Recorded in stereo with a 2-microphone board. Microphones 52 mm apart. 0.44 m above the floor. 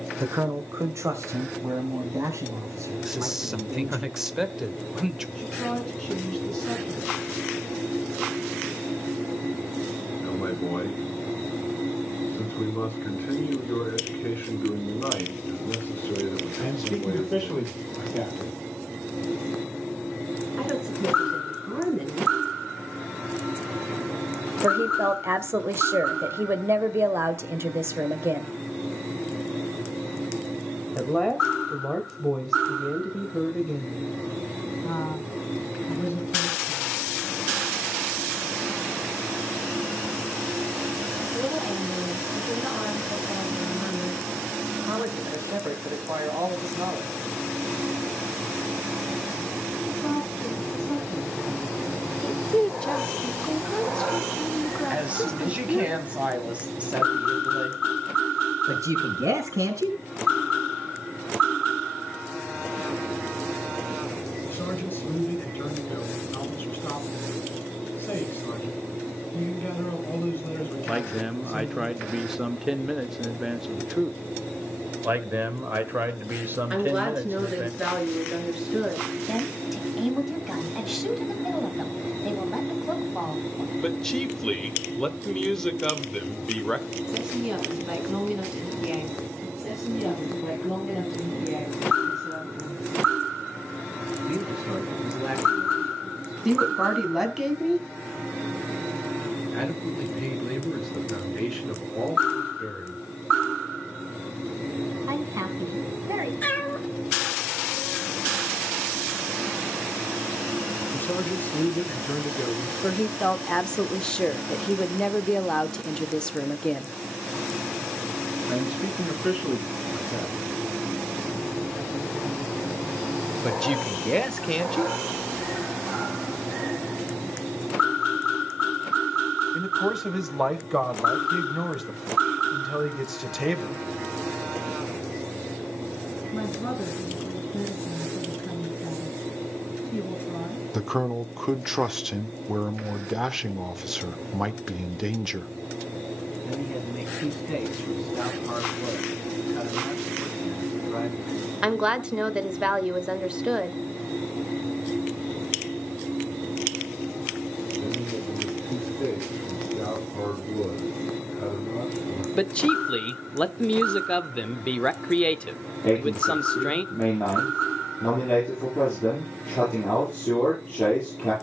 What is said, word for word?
The colonel could trust him to wear a more dashing officer. This is something unexpected. She tried to change the subject. Now, my boy, since we must continue your education during the night, it is necessary that we have some speaking way officially, Captain. I don't suppose there's any harm in it. For he felt absolutely sure that he would never be allowed to enter this room again. At last, the lark's voice began to be heard again. Ah, I really can't. Little Andrew, within the arms of Andrew, murmured, "College and its effort could acquire all of this knowledge." As soon as you can, Silas, said the But you can guess, can't you? Sergeant saluted and turned to go. Officer stopped him. Say, Sergeant, will you gather up all those letters? Like them, I tried to be some ten minutes in advance of the truth. Like them, I tried to be some I'm ten minutes. I'm glad to know that its value is understood. Then take aim with your gun and shoot in the middle of them. They will let the cloak fall. But chiefly, let the music of them be recognized. Setzen die others back long enough to hit the air. Setzen die others back long enough to hit the air. Neither sergeant was lacking. See what Barty Lead gave me? Adequately paid labor is the foundation of all prosperity. I'm happy. Very. The sergeant saluted and turned to go. For he felt absolutely sure that he would never be allowed to enter this room again. I am speaking officially, my captain. But you can guess, can't you? In the course of his life godlike, he ignores the flesh until he gets to table. My brother is a great medicine for becoming savage. He will try. The colonel could trust him where a more dashing officer might be in danger. Then he had to make two stakes from stout hardwood, cut a notch beforehand, drive them in. I'm glad to know that his value is understood. Then he had to make two stakes from stout hardwood, cut a notch beforehand. But chiefly, let the music of them be recreative, with some strength. May ninth. Nominated for President, shutting out Seward, Chase, Captain.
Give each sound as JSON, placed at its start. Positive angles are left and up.
{"t": 0.2, "sound": "a man speaking", "side_deg": -45, "distance_m": 1.2}
{"t": 3.0, "sound": "a man speaking", "side_deg": -10, "distance_m": 1.3}
{"t": 5.3, "sound": "a woman speaking", "side_deg": 15, "distance_m": 6.0}
{"t": 10.2, "sound": "a man speaking", "side_deg": 35, "distance_m": 4.5}
{"t": 16.6, "sound": "a man speaking", "side_deg": 5, "distance_m": 9.5}
{"t": 20.6, "sound": "a woman speaking", "side_deg": -15, "distance_m": 5.5}
{"t": 24.6, "sound": "a woman speaking", "side_deg": -50, "distance_m": 1.8}
{"t": 30.9, "sound": "a woman speaking", "side_deg": 5, "distance_m": 1.7}
{"t": 34.8, "sound": "a woman speaking", "side_deg": 45, "distance_m": 4.0}
{"t": 41.3, "sound": "a woman speaking", "side_deg": 0, "distance_m": 7.5}
{"t": 44.9, "sound": "a man speaking", "side_deg": -70, "distance_m": 4.0}
{"t": 49.8, "sound": "a woman speaking", "side_deg": 15, "distance_m": 3.5}
{"t": 52.2, "sound": "a woman speaking", "side_deg": 15, "distance_m": 0.7}
{"t": 54.9, "sound": "a woman speaking", "side_deg": -25, "distance_m": 3.5}
{"t": 58.7, "sound": "a man speaking", "side_deg": -80, "distance_m": 5.0}
{"t": 64.4, "sound": "a man speaking", "side_deg": 35, "distance_m": 6.0}
{"t": 70.9, "sound": "a man speaking", "side_deg": -10, "distance_m": 0.7}
{"t": 75.0, "sound": "a man speaking", "side_deg": -40, "distance_m": 1.8}
{"t": 76.7, "sound": "a woman speaking", "side_deg": -15, "distance_m": 6.0}
{"t": 79.3, "sound": "a woman speaking", "side_deg": 0, "distance_m": 3.5}
{"t": 83.8, "sound": "a man speaking", "side_deg": 10, "distance_m": 1.6}
{"t": 87.1, "sound": "a woman speaking", "side_deg": -15, "distance_m": 4.0}
{"t": 89.6, "sound": "a woman speaking", "side_deg": -5, "distance_m": 9.5}
{"t": 94.3, "sound": "a man speaking", "side_deg": -15, "distance_m": 5.5}
{"t": 96.5, "sound": "a woman speaking", "side_deg": -5, "distance_m": 3.5}
{"t": 99.5, "sound": "a man speaking", "side_deg": 5, "distance_m": 6.5}
{"t": 105.1, "sound": "a woman speaking", "side_deg": -70, "distance_m": 3.0}
{"t": 106.4, "sound": "a cat meowing", "side_deg": 30, "distance_m": 1.4}
{"t": 110.9, "sound": "a man speaking", "side_deg": 35, "distance_m": 1.3}
{"t": 112.8, "sound": "a woman speaking", "side_deg": 15, "distance_m": 0.8}
{"t": 118.5, "sound": "a man speaking", "side_deg": -10, "distance_m": 6.0}
{"t": 123.4, "sound": "a man speaking", "side_deg": 15, "distance_m": 0.9}
{"t": 129.5, "sound": "a man speaking", "side_deg": -5, "distance_m": 2.5}
{"t": 136.3, "sound": "a woman speaking", "side_deg": 40, "distance_m": 5.5}
{"t": 140.7, "sound": "a man speaking", "side_deg": -10, "distance_m": 0.8}
{"t": 146.4, "sound": "a man speaking", "side_deg": 5, "distance_m": 4.5}
{"t": 151.6, "sound": "a woman speaking", "side_deg": -15, "distance_m": 1.2}
{"t": 157.8, "sound": "a man speaking", "side_deg": 20, "distance_m": 8.5}
{"t": 162.3, "sound": "a man speaking", "side_deg": 20, "distance_m": 0.8}
{"t": 165.8, "sound": "a man speaking", "side_deg": 20, "distance_m": 9.5}